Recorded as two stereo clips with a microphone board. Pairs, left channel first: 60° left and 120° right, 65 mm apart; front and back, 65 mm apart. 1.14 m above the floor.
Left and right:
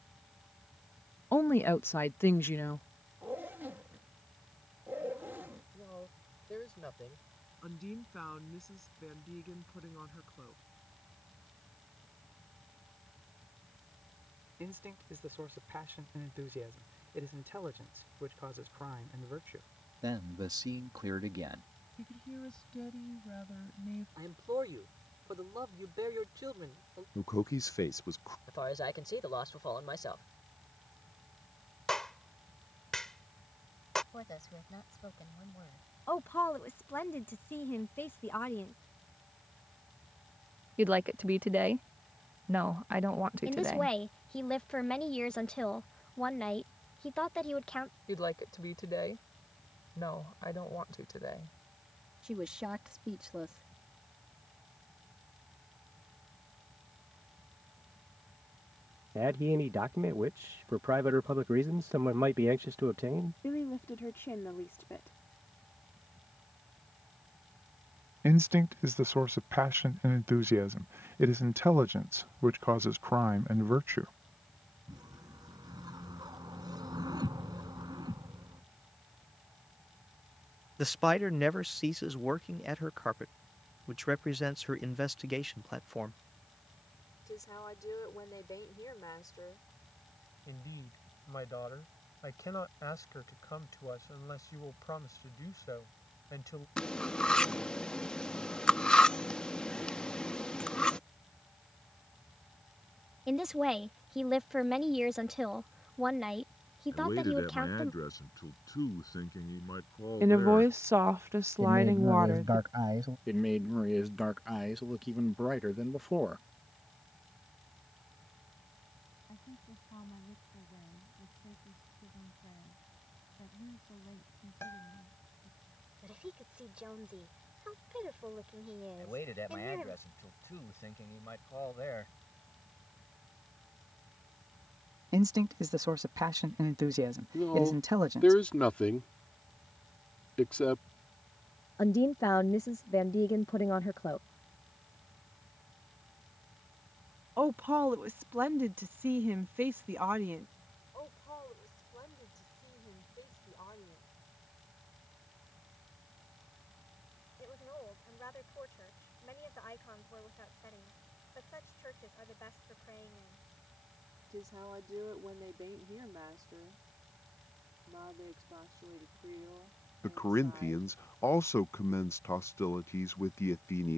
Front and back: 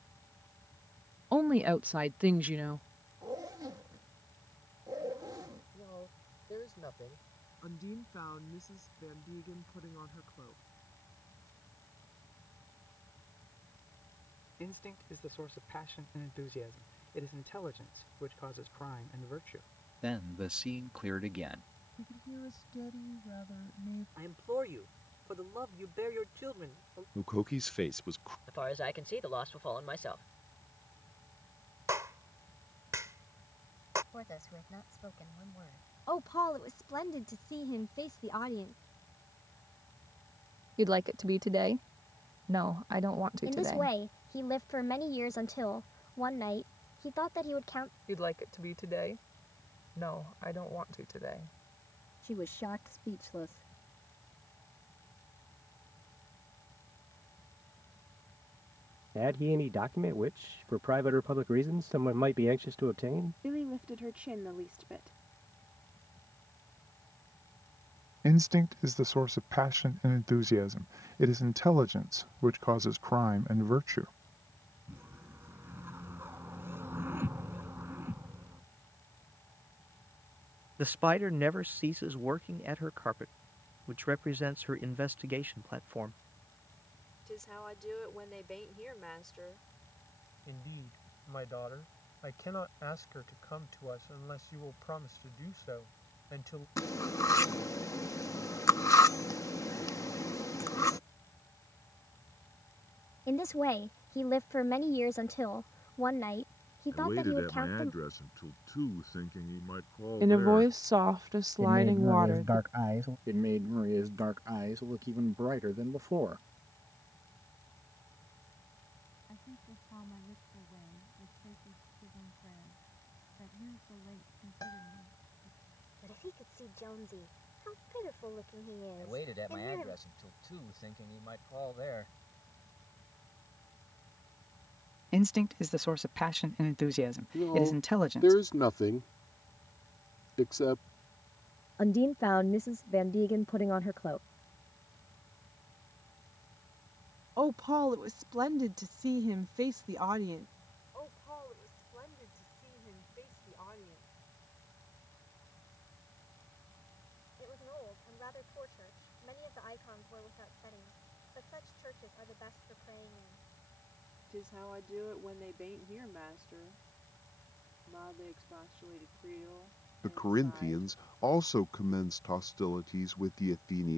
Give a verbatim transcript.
Only outside things, you know. Well, there's nothing. Undine found Missus Van Degen putting on her cloak. Instinct is the source of passion and enthusiasm. It is intelligence which causes crime and virtue. Then the scene cleared again. We could hear a steady, rather nasal... I implore you, for the love you bear your children... Ukoki's face was... Cr as far as I can see, the loss will fall on myself. Porthos, who had not spoken one word. Oh, Paul, it was splendid to see him face the audience. You'd like it to be today? No, I don't want to In today. In this way, he lived for many years until, one night, he thought that he would count... You'd like it to be today? No, I don't want to today. She was shocked, speechless. Had he any document which, for private or public reasons, someone might be anxious to obtain? Lily lifted her chin the least bit. Instinct is the source of passion and enthusiasm. It is intelligence which causes crime and virtue. The spider never ceases working at her carpet, which represents her investigation platform. "'Tis how I do it when they bain't here, master." "Indeed, my daughter, I cannot ask her to come to us unless you will promise to do so, until..." In this way, he lived for many years until, one night, he thought that he would count them. Address until two, thinking he might call In there. A voice soft as sliding water. Dark eyes. It made Maria's dark eyes look even brighter than before. I think this how my lips away with faces giving prayer. That you're so late considering me. But if he could see Jonesy, how pitiful looking he is. I waited at and my address until two, thinking he might call there. Instinct is the source of passion and enthusiasm. No, it is intelligence. There is nothing, except... Undine found Missus Van Degen putting on her cloak. Oh, Paul, it was splendid to see him face the audience. Oh, Paul, it was splendid to see him face the audience. It was an old and rather poor church. Many of the icons were without settings, but such churches are the best for praying in. "'Tis how I do it when they bain't here, master," mildly expostulated Creole. The Corinthians also commenced hostilities with the Athenians.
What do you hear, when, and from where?
1.3 s a woman speaking: 115° left
3.2 s a zipper: straight behind
5.7 s a man speaking: 15° right
7.6 s a woman speaking: 25° right
14.6 s a man speaking: 60° right
20.0 s a man speaking: 105° right
22.0 s a woman speaking: 20° right
24.2 s a man speaking: 135° right
27.1 s a man speaking: 85° left
28.5 s a man speaking: 70° left
31.9 s a clap: 145° left
34.1 s a woman speaking: 40° left
36.1 s a woman speaking: 5° left
40.8 s a woman speaking: 175° left
43.5 s a woman speaking: 15° right
48.1 s a woman speaking: 40° left
52.2 s a woman speaking: 45° right
59.1 s a man speaking: 160° right
63.4 s a woman speaking: 110° left
68.2 s a man speaking: 165° right
74.9 s a whoosh: 125° right
80.8 s a man speaking: 155° left
87.3 s a woman speaking: 85° left
90.5 s a woman speaking: 30° left
96.8 s cutlery clinking: 15° right
103.3 s a woman speaking: 35° right
106.9 s a man speaking: 35° left
110.2 s a woman speaking: 165° right
111.6 s a man speaking: 140° right
113.3 s a man speaking: 155° left
119.3 s a woman speaking: 50° left
124.6 s a guitar: 10° left
126.0 s a woman speaking: 45° right
129.0 s a man speaking: 10° left
135.1 s a man speaking: 95° right
137.3 s a man speaking: 10° right
141.8 s a woman speaking: 35° left
147.4 s a woman speaking: straight behind
150.9 s a woman speaking: 50° left
157.4 s a woman speaking: 10° left
164.3 s a woman speaking: 105° right
170.0 s a man speaking: 15° left